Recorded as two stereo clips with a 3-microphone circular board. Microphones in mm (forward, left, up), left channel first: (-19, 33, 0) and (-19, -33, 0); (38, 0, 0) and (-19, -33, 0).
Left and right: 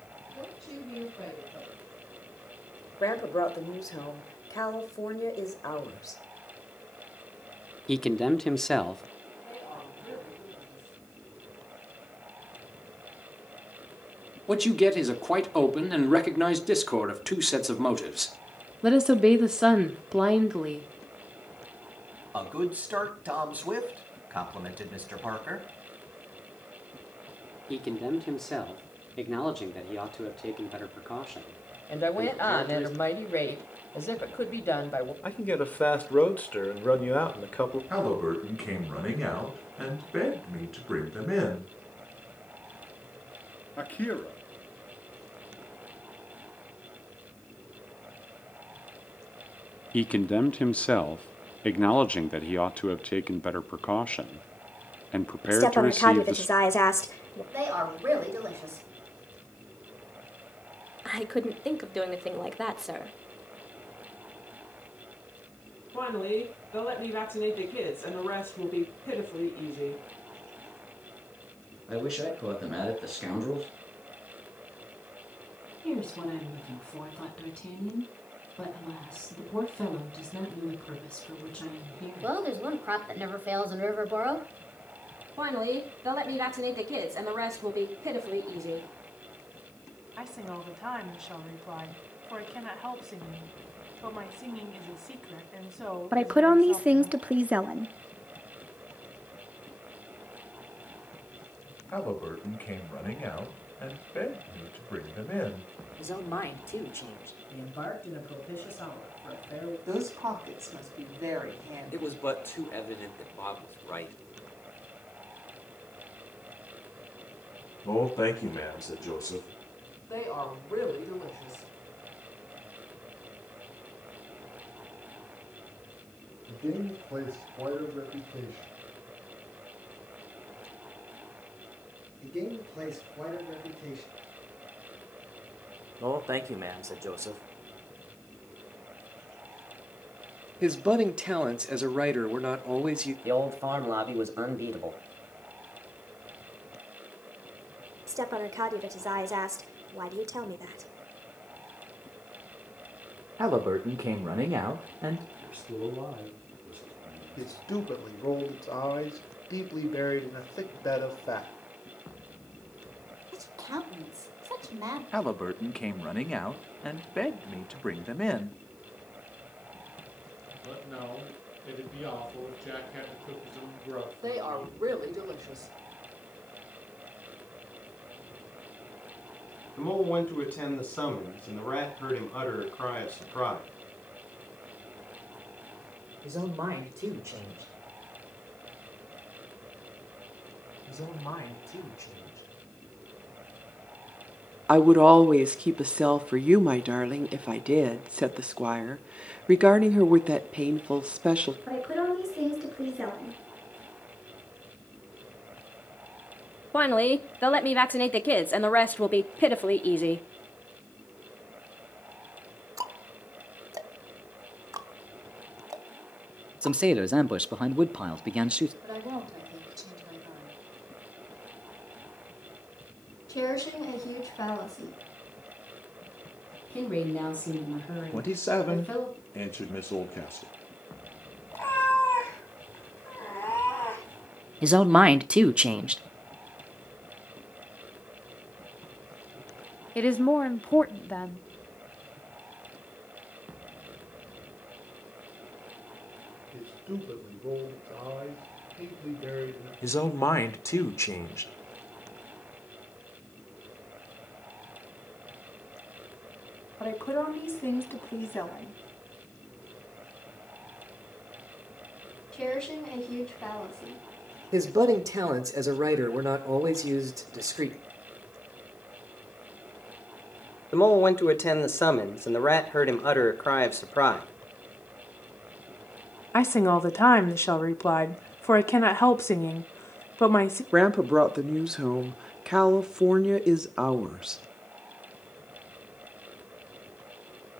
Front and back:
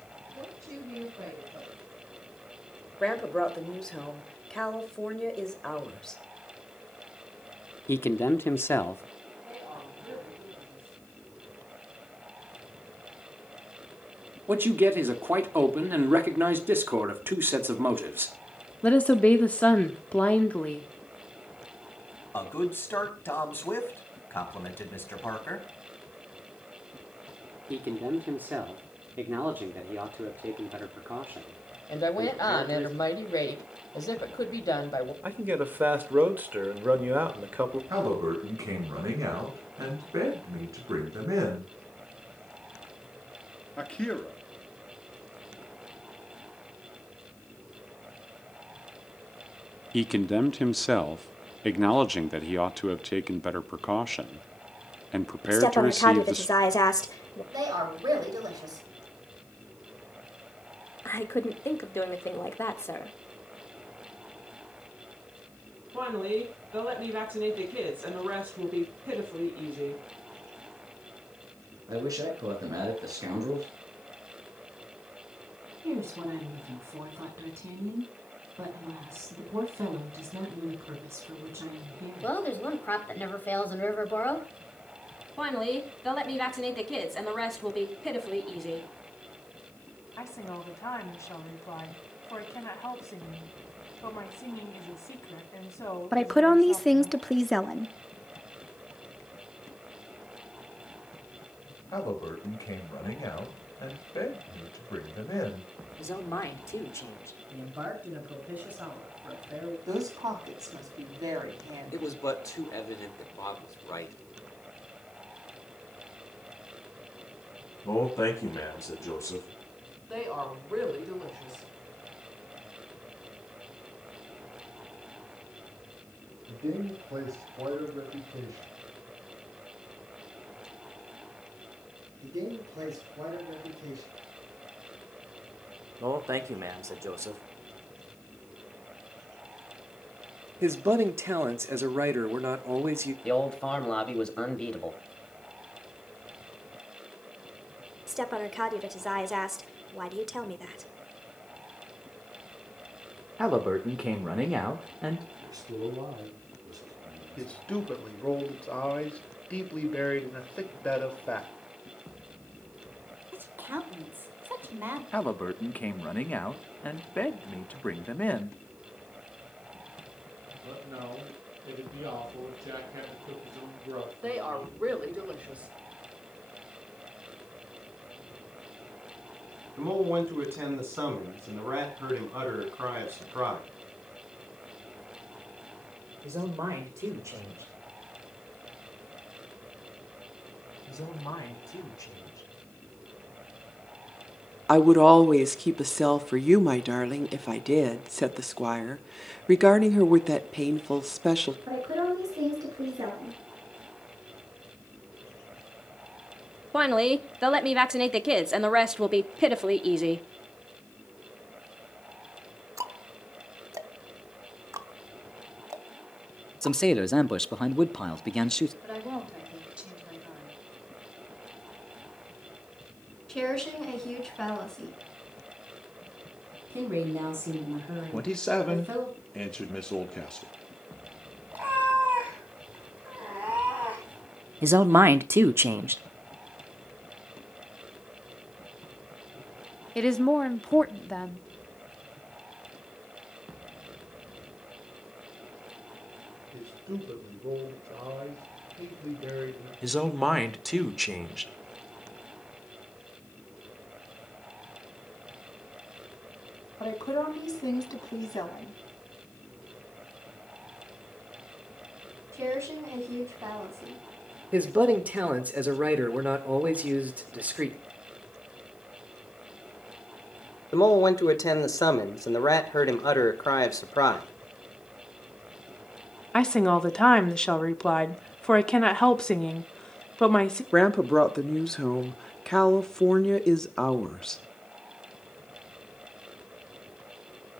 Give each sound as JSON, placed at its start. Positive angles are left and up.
{"t": 0.3, "sound": "a woman speaking", "azimuth_deg": 170, "distance_m": 5.5}
{"t": 3.0, "sound": "a woman speaking", "azimuth_deg": 110, "distance_m": 2.5}
{"t": 7.9, "sound": "a man speaking", "azimuth_deg": 10, "distance_m": 0.9}
{"t": 9.4, "sound": "a woman speaking", "azimuth_deg": 145, "distance_m": 7.5}
{"t": 14.5, "sound": "a man speaking", "azimuth_deg": -175, "distance_m": 1.4}
{"t": 18.8, "sound": "a woman speaking", "azimuth_deg": -20, "distance_m": 1.0}
{"t": 22.3, "sound": "a man speaking", "azimuth_deg": -25, "distance_m": 3.0}
{"t": 27.7, "sound": "a man speaking", "azimuth_deg": 170, "distance_m": 1.5}
{"t": 31.9, "sound": "a woman speaking", "azimuth_deg": 40, "distance_m": 2.5}
{"t": 35.2, "sound": "a man speaking", "azimuth_deg": 150, "distance_m": 1.7}
{"t": 37.9, "sound": "a man speaking", "azimuth_deg": -175, "distance_m": 6.5}
{"t": 43.8, "sound": "a man speaking", "azimuth_deg": 85, "distance_m": 1.1}
{"t": 49.9, "sound": "a man speaking", "azimuth_deg": 125, "distance_m": 0.6}
{"t": 55.5, "sound": "a woman speaking", "azimuth_deg": 45, "distance_m": 1.8}
{"t": 57.5, "sound": "a woman speaking", "azimuth_deg": -145, "distance_m": 7.0}
{"t": 61.0, "sound": "a woman speaking", "azimuth_deg": -5, "distance_m": 1.4}
{"t": 65.9, "sound": "a woman speaking", "azimuth_deg": 145, "distance_m": 7.0}
{"t": 71.9, "sound": "a man speaking", "azimuth_deg": -175, "distance_m": 9.0}
{"t": 75.8, "sound": "a woman speaking", "azimuth_deg": 165, "distance_m": 7.5}
{"t": 82.2, "sound": "a woman speaking", "azimuth_deg": -30, "distance_m": 3.0}
{"t": 85.4, "sound": "a woman speaking", "azimuth_deg": -60, "distance_m": 4.0}
{"t": 90.2, "sound": "a woman speaking", "azimuth_deg": -10, "distance_m": 3.5}
{"t": 96.1, "sound": "a woman speaking", "azimuth_deg": -55, "distance_m": 0.8}
{"t": 101.9, "sound": "a man speaking", "azimuth_deg": 30, "distance_m": 3.0}
{"t": 106.0, "sound": "a man speaking", "azimuth_deg": 55, "distance_m": 1.8}
{"t": 107.5, "sound": "a man speaking", "azimuth_deg": 145, "distance_m": 6.0}
{"t": 109.9, "sound": "a woman speaking", "azimuth_deg": -130, "distance_m": 5.0}
{"t": 111.9, "sound": "a man speaking", "azimuth_deg": 45, "distance_m": 1.8}
{"t": 117.8, "sound": "a man speaking", "azimuth_deg": 70, "distance_m": 3.0}
{"t": 120.1, "sound": "a woman speaking", "azimuth_deg": 130, "distance_m": 6.5}
{"t": 126.5, "sound": "a man speaking", "azimuth_deg": -145, "distance_m": 4.0}
{"t": 132.2, "sound": "a man speaking", "azimuth_deg": -175, "distance_m": 9.5}
{"t": 136.0, "sound": "a man speaking", "azimuth_deg": -120, "distance_m": 1.2}
{"t": 140.6, "sound": "a man speaking", "azimuth_deg": -155, "distance_m": 1.0}
{"t": 143.2, "sound": "a man speaking", "azimuth_deg": -45, "distance_m": 2.5}
{"t": 148.1, "sound": "a woman speaking", "azimuth_deg": -65, "distance_m": 1.5}
{"t": 153.4, "sound": "a man speaking", "azimuth_deg": -70, "distance_m": 1.2}
{"t": 155.4, "sound": "a man speaking", "azimuth_deg": -160, "distance_m": 6.0}
{"t": 157.4, "sound": "a man speaking", "azimuth_deg": 100, "distance_m": 2.0}
{"t": 163.3, "sound": "a woman speaking", "azimuth_deg": -95, "distance_m": 2.0}
{"t": 165.1, "sound": "a man speaking", "azimuth_deg": 30, "distance_m": 0.9}
{"t": 170.6, "sound": "a man speaking", "azimuth_deg": 180, "distance_m": 7.0}
{"t": 174.2, "sound": "a woman speaking", "azimuth_deg": -80, "distance_m": 3.0}
{"t": 179.8, "sound": "a man speaking", "azimuth_deg": 155, "distance_m": 6.0}
{"t": 186.2, "sound": "a man speaking", "azimuth_deg": -125, "distance_m": 2.5}
{"t": 190.9, "sound": "a man speaking", "azimuth_deg": 50, "distance_m": 5.5}
{"t": 194.7, "sound": "a woman speaking", "azimuth_deg": -70, "distance_m": 0.8}
{"t": 201.7, "sound": "a woman speaking", "azimuth_deg": -175, "distance_m": 10.0}
{"t": 206.7, "sound": "a woman speaking", "azimuth_deg": 135, "distance_m": 0.8}
{"t": 212.8, "sound": "ticking", "azimuth_deg": -115, "distance_m": 0.8}
{"t": 216.6, "sound": "a man speaking", "azimuth_deg": -45, "distance_m": 0.6}
{"t": 218.8, "sound": "a woman speaking", "azimuth_deg": -75, "distance_m": 3.5}
{"t": 223.3, "sound": "a woman speaking", "azimuth_deg": 115, "distance_m": 5.5}
{"t": 226.7, "sound": "a woman speaking", "azimuth_deg": 155, "distance_m": 6.0}
{"t": 228.1, "sound": "a man speaking", "azimuth_deg": 100, "distance_m": 1.0}
{"t": 231.5, "sound": "a cat meowing", "azimuth_deg": 145, "distance_m": 8.0}
{"t": 234.6, "sound": "a man speaking", "azimuth_deg": -155, "distance_m": 0.7}
{"t": 239.9, "sound": "a woman speaking", "azimuth_deg": 95, "distance_m": 0.6}
{"t": 246.5, "sound": "a man speaking", "azimuth_deg": -150, "distance_m": 2.5}
{"t": 249.8, "sound": "a man speaking", "azimuth_deg": 120, "distance_m": 1.3}
{"t": 256.8, "sound": "a woman speaking", "azimuth_deg": 35, "distance_m": 3.5}
{"t": 262.3, "sound": "a woman speaking", "azimuth_deg": 165, "distance_m": 5.5}
{"t": 264.5, "sound": "a man speaking", "azimuth_deg": -85, "distance_m": 1.5}
{"t": 270.7, "sound": "a man speaking", "azimuth_deg": 45, "distance_m": 1.4}
{"t": 276.3, "sound": "a woman speaking", "azimuth_deg": 100, "distance_m": 1.0}
{"t": 280.7, "sound": "a woman speaking", "azimuth_deg": -35, "distance_m": 0.8}